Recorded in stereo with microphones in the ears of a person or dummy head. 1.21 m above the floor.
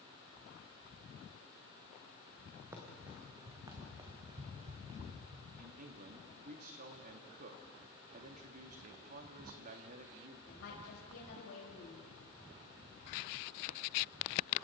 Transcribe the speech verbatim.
In England, Bristol and Cook had introduced a cordless magnetic moving Might just be another way to move.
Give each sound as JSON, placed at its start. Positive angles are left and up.
{"t": 2.7, "sound": "running footsteps", "side_deg": -15, "distance_m": 2.5}
{"t": 5.6, "sound": "a man speaking", "side_deg": -50, "distance_m": 2.0}
{"t": 10.5, "sound": "a woman speaking", "side_deg": 70, "distance_m": 5.0}